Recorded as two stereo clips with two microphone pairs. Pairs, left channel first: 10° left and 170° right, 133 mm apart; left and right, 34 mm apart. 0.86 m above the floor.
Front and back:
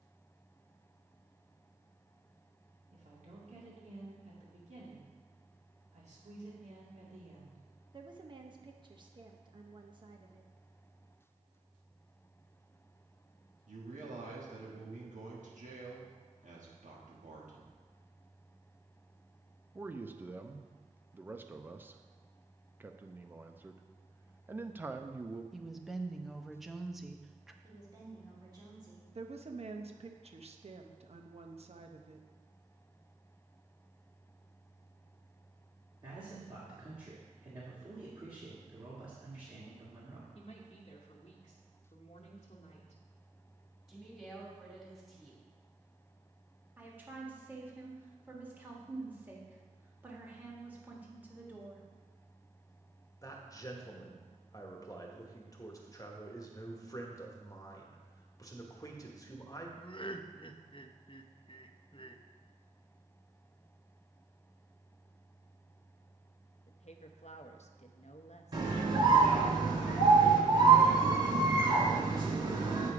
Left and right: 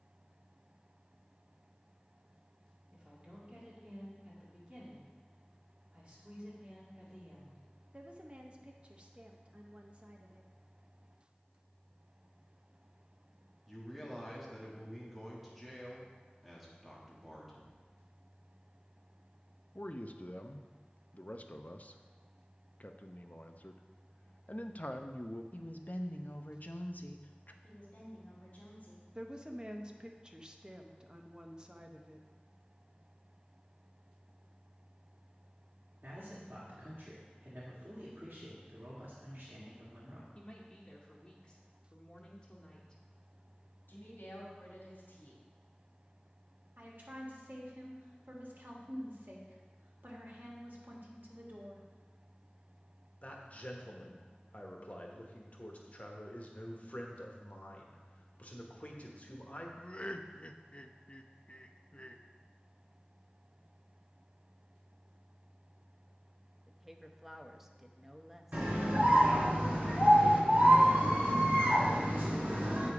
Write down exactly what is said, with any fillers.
If I don't get it in at the beginning, I squeeze it in at the end. There was a man's picture stamped on one side of it. You realize that it will mean going to jail? Asked Doctor Barton. We're used to them, the rest of us, Captain Nemo answered. And in time you will... He was bending over Jonesy. He was bending over Jonesy. There was a man's picture stamped on one side of it. Madison thought the country had never fully appreciated the robust understanding of Monroe. He might be there for weeks, from morning till night. Jimmy Dale gritted his teeth. I have tried to save him for Miss Calhoun's sake, but her hand was pointing to the door. That gentleman, I replied, looking towards the traveler, is no friend of mine, but an acquaintance whom I... The paper flowers did no less.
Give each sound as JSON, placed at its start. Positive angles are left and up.
{"t": 2.9, "sound": "a woman speaking", "azimuth_deg": -140, "distance_m": 2.0}
{"t": 7.9, "sound": "a woman speaking", "azimuth_deg": -130, "distance_m": 0.6}
{"t": 13.7, "sound": "a man speaking", "azimuth_deg": -175, "distance_m": 1.4}
{"t": 19.8, "sound": "a man speaking", "azimuth_deg": 120, "distance_m": 0.5}
{"t": 25.5, "sound": "a woman speaking", "azimuth_deg": 105, "distance_m": 0.7}
{"t": 27.6, "sound": "a woman speaking", "azimuth_deg": 135, "distance_m": 2.5}
{"t": 29.1, "sound": "a woman speaking", "azimuth_deg": -150, "distance_m": 0.7}
{"t": 36.0, "sound": "a man speaking", "azimuth_deg": -115, "distance_m": 1.7}
{"t": 40.4, "sound": "a woman speaking", "azimuth_deg": 40, "distance_m": 0.9}
{"t": 43.9, "sound": "a woman speaking", "azimuth_deg": 100, "distance_m": 2.0}
{"t": 46.8, "sound": "a woman speaking", "azimuth_deg": -90, "distance_m": 1.5}
{"t": 53.2, "sound": "a man speaking", "azimuth_deg": 70, "distance_m": 1.1}
{"t": 59.8, "sound": "laughter", "azimuth_deg": 50, "distance_m": 0.6}
{"t": 66.7, "sound": "a woman speaking", "azimuth_deg": -5, "distance_m": 0.6}
{"t": 68.5, "sound": "a scream", "azimuth_deg": -115, "distance_m": 3.0}